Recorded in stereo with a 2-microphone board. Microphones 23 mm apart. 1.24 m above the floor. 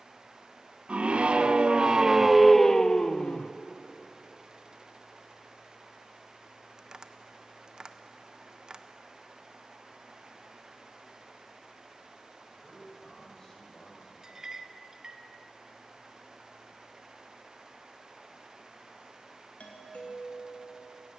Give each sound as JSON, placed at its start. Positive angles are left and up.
{"t": 0.9, "sound": "a scream", "side_deg": -65, "distance_m": 1.3}
{"t": 6.8, "sound": "tapping", "side_deg": -40, "distance_m": 1.1}
{"t": 12.6, "sound": "a man speaking", "side_deg": 20, "distance_m": 7.0}
{"t": 14.2, "sound": "a clink", "side_deg": -35, "distance_m": 1.6}
{"t": 19.6, "sound": "a doorbell", "side_deg": 75, "distance_m": 3.0}